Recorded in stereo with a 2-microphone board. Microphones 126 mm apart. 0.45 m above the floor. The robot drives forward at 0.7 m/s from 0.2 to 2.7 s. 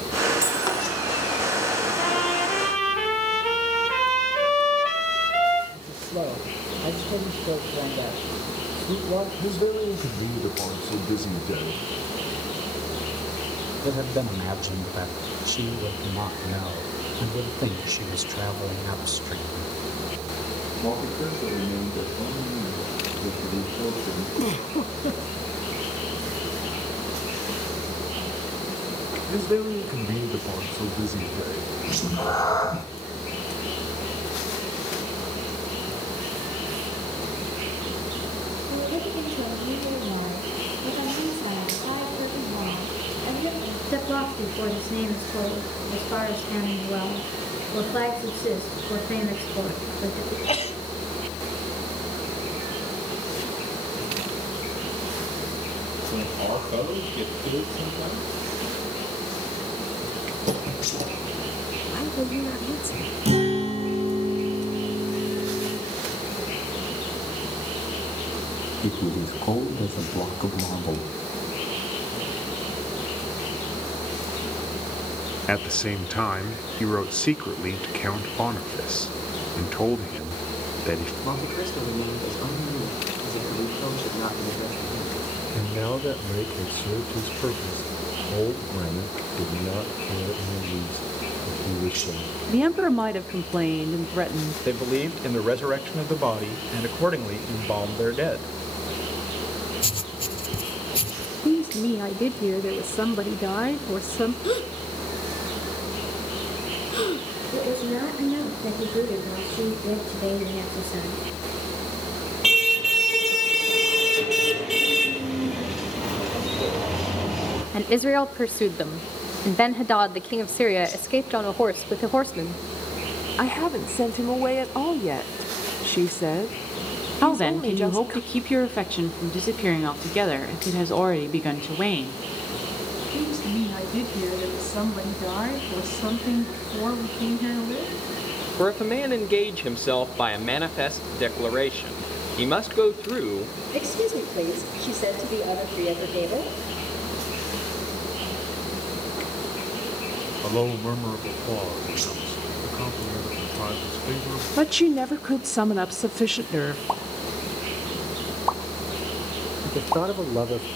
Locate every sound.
0.4 s breaking glass: 30° left (ahead or behind), 9 m
2.0 s a trumpet: 5° left (ahead or behind), 6.5 m
5.7 s a man speaking: 45° right (ahead or behind), 2.0 m
9.4 s a man speaking: 45° left (ahead or behind), 2 m
13.8 s a man speaking: 30° right (ahead or behind), 1.8 m
20.8 s a man speaking: 15° left (ahead or behind), 9 m
24.4 s a giggle: 70° left (ahead or behind), 1.3 m
29.3 s a man speaking: 20° right (ahead or behind), 2 m
31.9 s a cat meowing: 30° left (ahead or behind), 2 m
38.7 s a woman speaking: 65° right (ahead or behind), 6 m
43.9 s a woman speaking: 15° left (ahead or behind), 6 m
50.3 s a sneeze: 55° left (ahead or behind), 3 m
56.1 s a man speaking: 75° right (ahead or behind), 7.5 m
60.5 s a squeak: 75° right (ahead or behind), 6.5 m
61.9 s a woman speaking: 15° left (ahead or behind), 1.8 m
63.2 s a guitar: 55° right (ahead or behind), 5.5 m
68.8 s a man speaking: 50° left (ahead or behind), 3 m
75.5 s a man speaking: 10° left (ahead or behind), 0.8 m
81.2 s a man speaking: 35° left (ahead or behind), 5.5 m
85.5 s a man speaking: 15° left (ahead or behind), 1.3 m
92.5 s a woman speaking: 10° right (ahead or behind), 0.9 m
94.7 s a man speaking: 5° right (ahead or behind), 1.5 m
99.8 s writing: 45° left (ahead or behind), 0.8 m
101.5 s a woman speaking: 15° left (ahead or behind), 0.8 m
104.4 s a gasp: 45° left (ahead or behind), 1.0 m
107.5 s a woman speaking: 15° right (ahead or behind), 7 m
112.4 s a car horn: 5° right (ahead or behind), 5 m
117.7 s a woman speaking: 10° left (ahead or behind), 0.8 m
123.4 s a woman speaking: 15° left (ahead or behind), 0.8 m
127.2 s a woman speaking: 10° left (ahead or behind), 1.1 m
133.1 s a woman speaking: 5° left (ahead or behind), 4 m
138.6 s a man speaking: 10° left (ahead or behind), 0.9 m
143.7 s a woman speaking: 70° right (ahead or behind), 7 m
150.4 s a man speaking: 10° left (ahead or behind), 1.5 m
154.6 s a woman speaking: centre (ahead or behind), 0.7 m
156.9 s a pop: 5° left (ahead or behind), 1.2 m
159.7 s a man speaking: 15° right (ahead or behind), 1.0 m